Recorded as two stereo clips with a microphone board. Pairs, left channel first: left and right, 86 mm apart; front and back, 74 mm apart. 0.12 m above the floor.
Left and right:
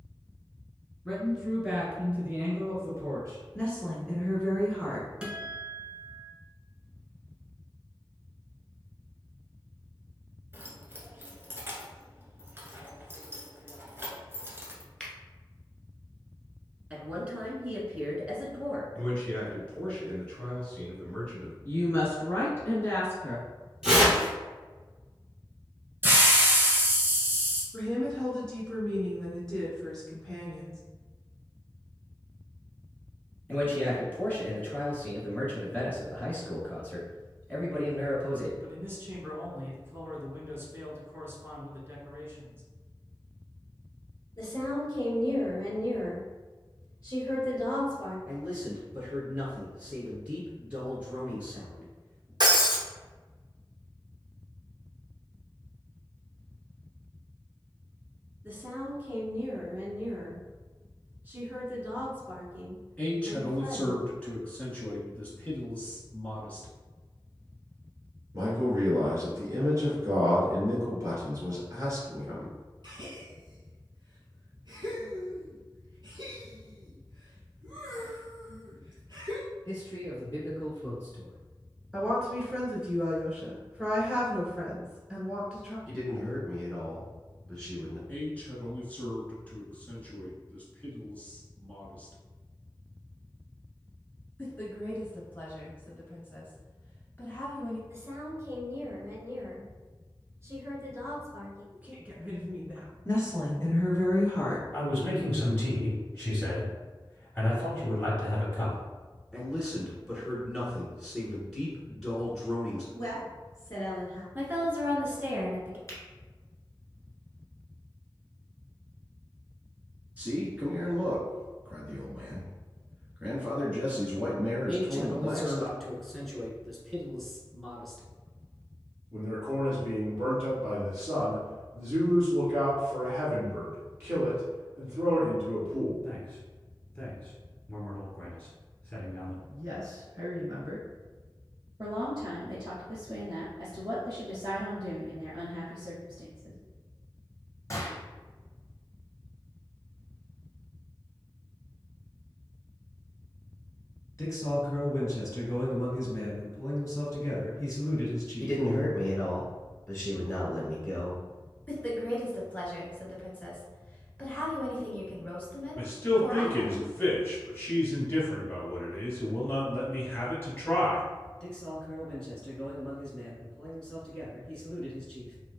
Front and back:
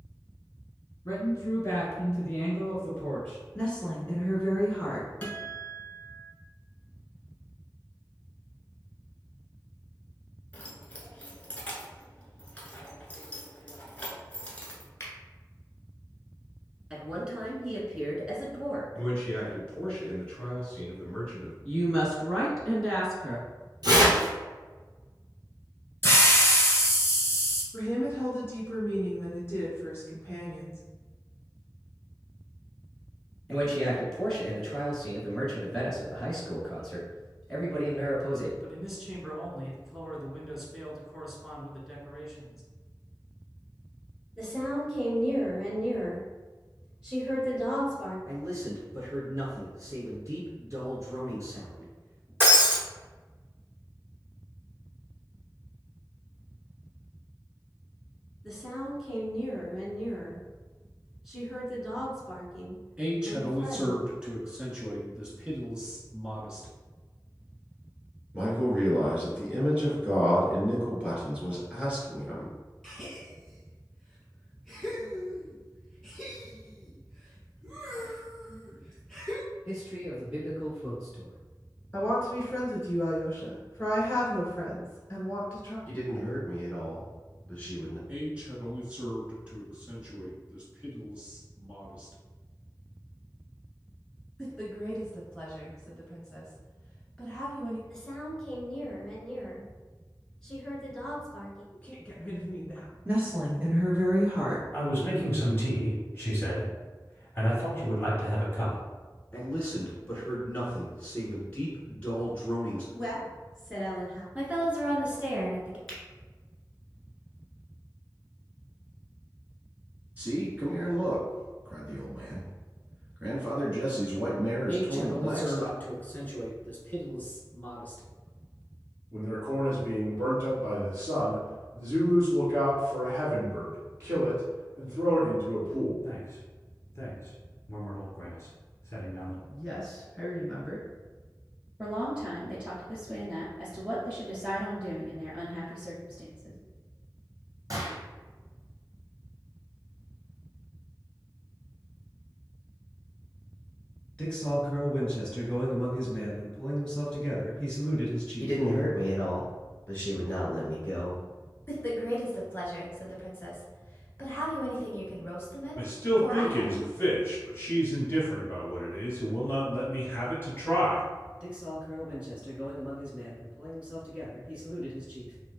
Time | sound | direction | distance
1.1 | a man speaking | 15° left | 1.5 m
3.5 | a woman speaking | 40° left | 1.4 m
5.2 | a guitar | 25° right | 1.1 m
10.5 | keys jangling | 55° right | 1.0 m
15.0 | a finger snap | 15° left | 1.0 m
16.9 | a woman speaking | 130° right | 1.1 m
18.9 | a man speaking | 45° left | 1.6 m
21.6 | a woman speaking | 90° left | 1.2 m
23.8 | tearing paper | 170° right | 1.1 m
26.0 | a hiss | 40° right | 1.1 m
27.7 | a woman speaking | 15° left | 1.7 m
33.5 | a man speaking | 70° left | 1.3 m
38.6 | a man speaking | 95° right | 1.1 m
44.4 | a woman speaking | 105° left | 1.9 m
48.3 | a man speaking | 160° right | 1.7 m
52.4 | breaking glass | 120° right | 2.0 m
58.4 | a woman speaking | 95° right | 1.1 m
63.0 | a man speaking | 135° left | 1.2 m
68.3 | a man speaking | 110° right | 1.8 m
72.8 | a gasp | 90° right | 1.8 m
79.7 | a man speaking | 100° left | 1.7 m
81.9 | a woman speaking | 5° right | 1.2 m
85.9 | a man speaking | 25° left | 1.2 m
88.1 | a man speaking | 135° left | 1.2 m
94.4 | a woman speaking | 70° left | 1.1 m
97.9 | a woman speaking | 75° right | 1.2 m
101.7 | a woman speaking | 40° right | 1.1 m
103.0 | a woman speaking | 125° left | 1.6 m
104.7 | a man speaking | 30° left | 1.6 m
109.3 | a man speaking | 10° left | 1.2 m
112.9 | a woman speaking | 90° left | 1.7 m
114.3 | a woman speaking | 130° right | 1.2 m
115.9 | a finger snap | 85° left | 1.3 m
120.2 | a man speaking | 140° right | 1.5 m
124.7 | a man speaking | 5° left | 1.1 m
129.1 | a man speaking | 135° right | 2.0 m
136.0 | a man speaking | 25° left | 1.7 m
139.5 | a man speaking | 85° right | 2.0 m
141.8 | a woman speaking | 105° right | 1.9 m
147.7 | a gunshot | 145° left | 1.1 m
154.2 | a man speaking | 70° left | 1.8 m
158.4 | a man speaking | 55° left | 1.6 m
161.7 | a woman speaking | 30° left | 1.3 m
165.8 | a man speaking | 40° left | 1.8 m
171.4 | a man speaking | 150° left | 1.4 m